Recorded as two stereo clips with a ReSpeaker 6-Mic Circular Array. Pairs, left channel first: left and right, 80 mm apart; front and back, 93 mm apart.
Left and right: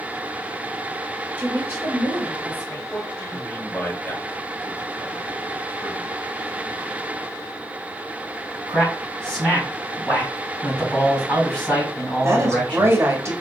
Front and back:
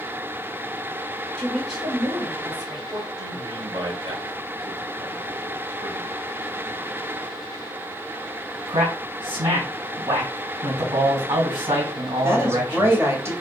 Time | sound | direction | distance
1.4 | a woman speaking | 70° right | 1.3 m
2.9 | a man speaking | 150° left | 1.7 m
8.7 | a man speaking | 165° left | 3 m
12.2 | a woman speaking | 125° right | 1.3 m